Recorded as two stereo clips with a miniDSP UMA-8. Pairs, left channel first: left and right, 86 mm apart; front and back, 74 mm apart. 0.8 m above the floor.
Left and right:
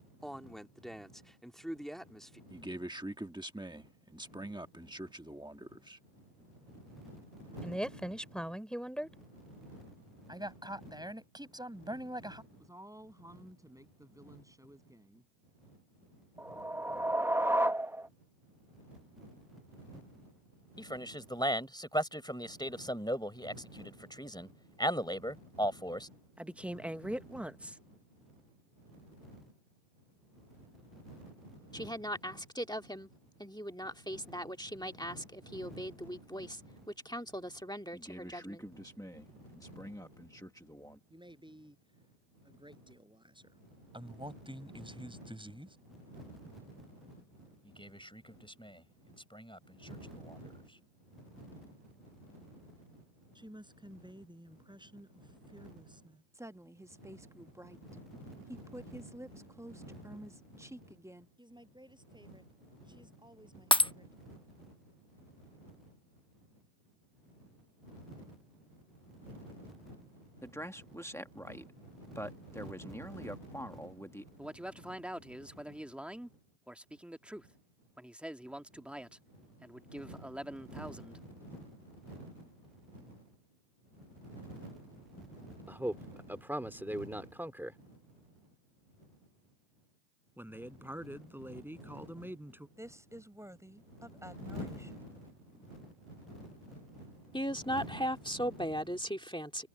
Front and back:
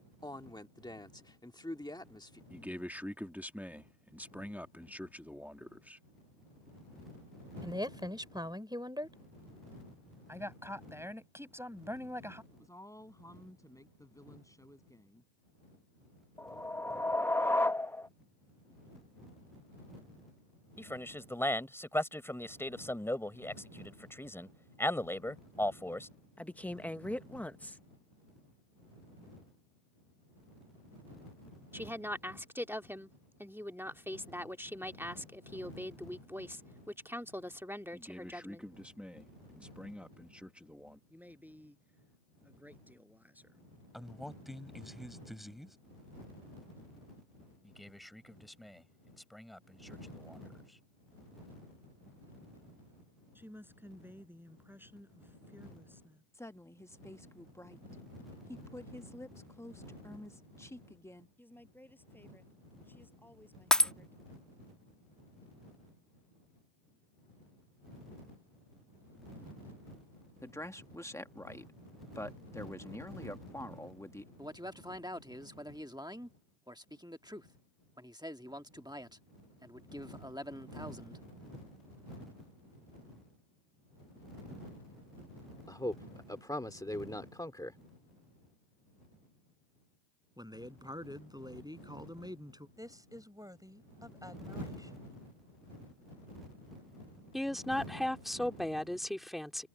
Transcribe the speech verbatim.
On went the dance, and through the atmosphere... He gave a shriek of dismay and sprang up in search of the wanderers. Can they have finished plowing, he wondered? I got caught there, and it keeps on burning like a hot... It was all hum to make the villain show his gang. He furnishes the land, sequestered from the estate of some noble he executed for treason, and the labor, all forced. I became angry at once. She had not asked it of him, and he would not face that which she might ask if he obeyed the weak voice, which counseled a surrender he to her judgment. He gave a shriek of dismay and sprang up in search of the one. You may be a great deal wiser. And what then is his disease? He gave a shriek of dismay and sprang up in search of the wanderers. She must convey the impression of fearlessness. Suddenly his face grew bright. He put his lips close to Irma's cheek again. She's my greatest favorite. She is always my favorite. The dress was set right, but there was nearly a quarrel with the... What you have to find out is whether he is lying or speaking the truth when he says he wants to buy it and would give eleven thousand. A hope, a promise that they would not conquer. When they had parted, the lady called a maiden to... This is worthy of admiration. He is not half so bad as he fancied.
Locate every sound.
0.2 s a woman speaking: 5° left
2.5 s a man speaking: 110° right
7.6 s a woman speaking: 170° left
10.3 s a woman speaking: 125° right
12.5 s a woman speaking: 40° right
16.4 s a whoosh: 40° right
20.8 s a man speaking: 55° left
26.4 s a woman speaking: 35° right
31.7 s a woman speaking: 125° left
37.9 s a man speaking: 115° left
41.1 s a man speaking: 110° right
43.9 s a man speaking: 90° right
47.6 s a man speaking: 90° left
53.4 s a woman speaking: 115° right
56.3 s a woman speaking: 40° right
61.4 s a woman speaking: 60° right
63.7 s breaking glass: 80° left
70.4 s a man speaking: 40° left
74.4 s a man speaking: 165° right
85.7 s a man speaking: 25° right
90.4 s a man speaking: 155° right
92.8 s a woman speaking: 145° right
97.3 s a woman speaking: 95° left